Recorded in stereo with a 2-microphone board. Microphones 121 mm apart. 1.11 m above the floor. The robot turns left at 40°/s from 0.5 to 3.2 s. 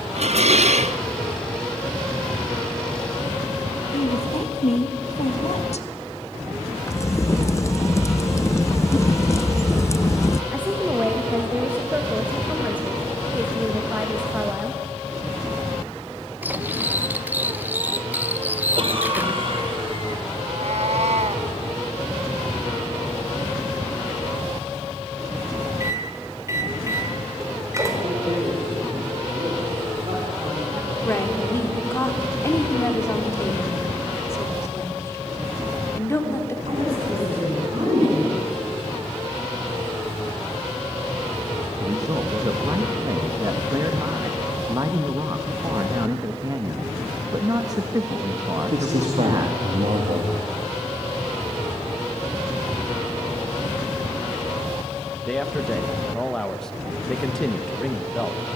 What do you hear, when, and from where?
0.1 s dishes clattering: 65° right (ahead or behind), 0.6 m
3.9 s a woman speaking: 65° left (ahead or behind), 1.7 m
6.9 s a crack: 25° left (ahead or behind), 0.6 m
10.5 s a woman speaking: 15° right (ahead or behind), 1.6 m
16.4 s cutlery clinking: 15° right (ahead or behind), 0.7 m
18.8 s a cough: 50° right (ahead or behind), 3.5 m
20.4 s a cat meowing: 60° right (ahead or behind), 0.9 m
25.8 s a microwave: 25° right (ahead or behind), 4 m
28.0 s a man speaking: 45° right (ahead or behind), 4.5 m
31.1 s a woman speaking: 20° left (ahead or behind), 2.5 m
36.7 s a woman speaking: 50° right (ahead or behind), 10 m
41.8 s a man speaking: 30° right (ahead or behind), 1.3 m
48.6 s a man speaking: 70° right (ahead or behind), 2.5 m
55.3 s a man speaking: 5° left (ahead or behind), 1.2 m